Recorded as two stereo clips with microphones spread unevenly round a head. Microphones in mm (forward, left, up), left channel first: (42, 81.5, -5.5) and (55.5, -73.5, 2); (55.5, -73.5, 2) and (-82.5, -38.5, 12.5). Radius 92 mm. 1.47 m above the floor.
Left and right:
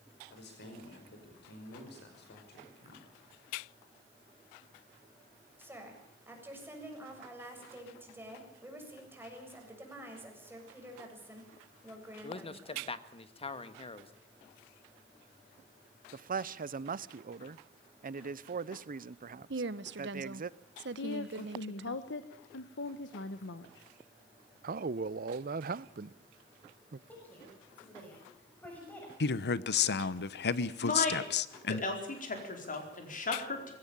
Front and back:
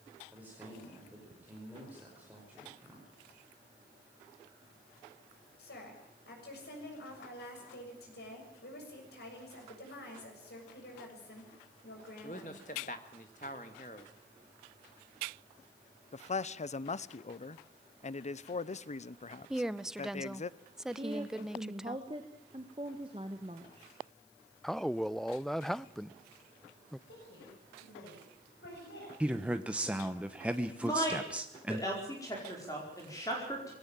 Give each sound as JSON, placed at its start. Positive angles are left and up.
{"t": 0.3, "sound": "a man speaking", "azimuth_deg": 85, "distance_m": 5.5}
{"t": 5.6, "sound": "a woman speaking", "azimuth_deg": -10, "distance_m": 7.0}
{"t": 12.2, "sound": "a man speaking", "azimuth_deg": 40, "distance_m": 1.6}
{"t": 16.1, "sound": "a man speaking", "azimuth_deg": -50, "distance_m": 0.8}
{"t": 19.5, "sound": "a woman speaking", "azimuth_deg": -110, "distance_m": 0.9}
{"t": 21.0, "sound": "a woman speaking", "azimuth_deg": 100, "distance_m": 1.2}
{"t": 24.6, "sound": "a man speaking", "azimuth_deg": -105, "distance_m": 0.6}
{"t": 27.1, "sound": "a woman speaking", "azimuth_deg": 15, "distance_m": 6.5}
{"t": 29.2, "sound": "a man speaking", "azimuth_deg": 80, "distance_m": 1.0}
{"t": 30.8, "sound": "a woman speaking", "azimuth_deg": 60, "distance_m": 4.5}